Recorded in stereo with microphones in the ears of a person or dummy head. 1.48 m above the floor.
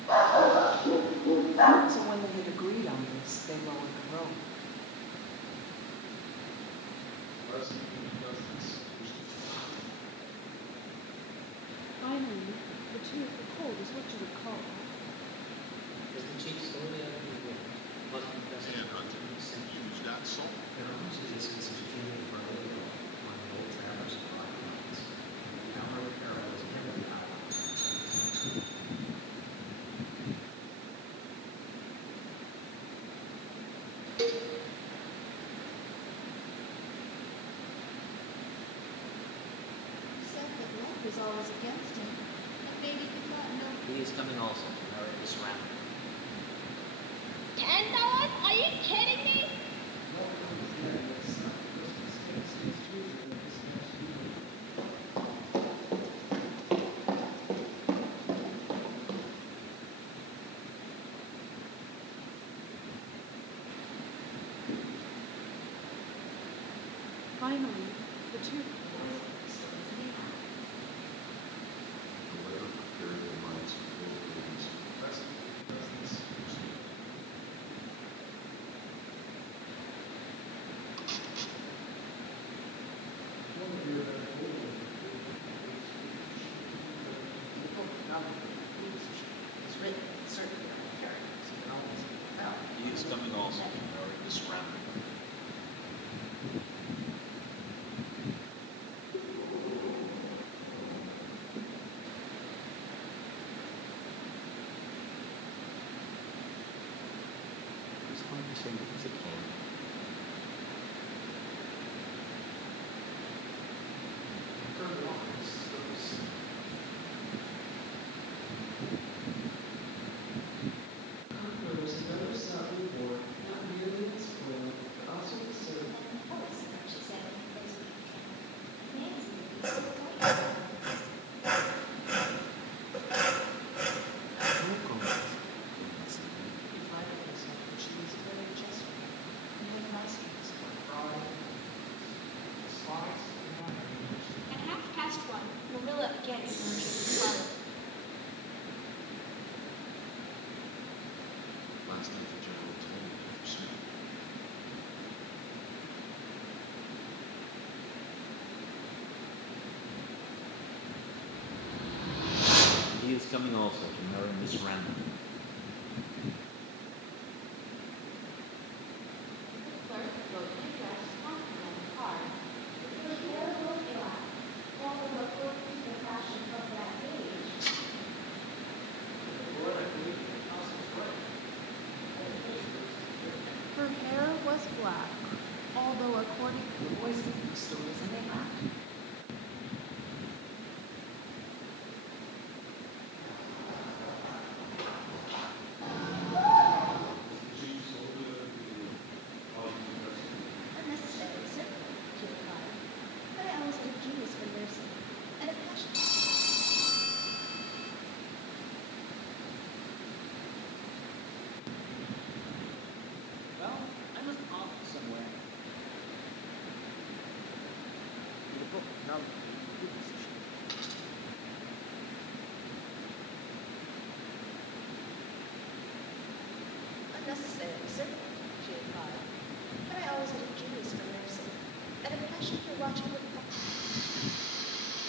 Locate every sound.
0.1 s a dog barking: 15° left (ahead or behind), 3 m; by 1.8 s 45° left (ahead or behind), 1.7 m
1.9 s a woman speaking: 25° left (ahead or behind), 2 m
7.4 s a man speaking: 45° left (ahead or behind), 4.5 m
9.2 s a splash: 30° left (ahead or behind), 4 m
12.0 s a woman speaking: 35° left (ahead or behind), 0.8 m
13.4 s a woman speaking: 10° left (ahead or behind), 0.7 m
16.1 s a man speaking: 5° right (ahead or behind), 5 m
18.6 s a man speaking: 75° left (ahead or behind), 1.5 m
20.7 s a man speaking: 80° left, 5.5 m
27.5 s a bicycle bell: 15° left (ahead or behind), 4 m
34.2 s a cowbell: 15° right (ahead or behind), 1.6 m
40.2 s a woman speaking: 50° left (ahead or behind), 1.8 m
43.9 s a man speaking: 25° left (ahead or behind), 1.8 m
47.6 s a shout: 25° right (ahead or behind), 1.1 m
50.0 s a man speaking: 65° left (ahead or behind), 7 m
54.4 s running footsteps: 35° left (ahead or behind), 2.5 m; by 59.3 s 25° right (ahead or behind), 3.5 m
64.7 s a thud: 70° left (ahead or behind), 6 m
67.4 s a woman speaking: 15° right (ahead or behind), 0.7 m
68.7 s a woman speaking: 50° left (ahead or behind), 6 m
72.2 s a man speaking: 15° right (ahead or behind), 5.5 m
75.0 s a man speaking: 85° left, 4.5 m
81.0 s tape being pulled: 55° right (ahead or behind), 1.5 m
83.3 s a man speaking: 45° left (ahead or behind), 4 m
87.5 s a man speaking: 70° left (ahead or behind), 3 m
92.8 s a man speaking: 20° left (ahead or behind), 2.5 m
99.1 s breathing: 70° left (ahead or behind), 0.6 m
101.5 s a thud: 10° right (ahead or behind), 1.9 m
108.1 s a man speaking: centre (ahead or behind), 1.2 m
114.5 s a man speaking: centre (ahead or behind), 9 m
121.3 s a woman speaking: 45° left (ahead or behind), 6 m
125.9 s a woman speaking: 40° left (ahead or behind), 6 m
129.6 s sawing: 5° left (ahead or behind), 3 m
134.6 s a man speaking: 75° right (ahead or behind), 1.4 m
136.7 s a woman speaking: 75° left (ahead or behind), 4.5 m
140.6 s a man speaking: 20° left (ahead or behind), 8.5 m
144.5 s a woman speaking: 5° left (ahead or behind), 4.5 m
146.4 s a zipper: 45° left (ahead or behind), 4.5 m
151.9 s a man speaking: 70° left (ahead or behind), 2.0 m
161.3 s a whoosh: 75° left (ahead or behind), 7.5 m
163.0 s a man speaking: 55° left (ahead or behind), 0.7 m
169.6 s a woman speaking: centre (ahead or behind), 4.5 m
173.0 s a woman speaking: 15° right (ahead or behind), 6 m
177.6 s a thud: 45° left (ahead or behind), 1.1 m
179.2 s a man speaking: 40° left (ahead or behind), 7 m
183.8 s a woman speaking: 75° right (ahead or behind), 0.9 m
186.7 s a woman speaking: 20° right (ahead or behind), 2.5 m
193.2 s footsteps: 50° left (ahead or behind), 6.5 m; by 195.5 s 45° left (ahead or behind), 7.5 m
195.8 s a scream: 25° left (ahead or behind), 3.5 m
197.2 s a man speaking: 30° left (ahead or behind), 8 m
200.8 s a woman speaking: 25° right (ahead or behind), 1.7 m
205.9 s a phone ringing: 30° left (ahead or behind), 0.7 m
213.6 s a man speaking: 40° right (ahead or behind), 1.8 m
218.5 s a man speaking: 85° left, 0.5 m
220.7 s a dropped coin: 20° left (ahead or behind), 1.8 m
227.1 s a woman speaking: 5° right (ahead or behind), 5 m
233.5 s a buzzer: 80° left, 9.5 m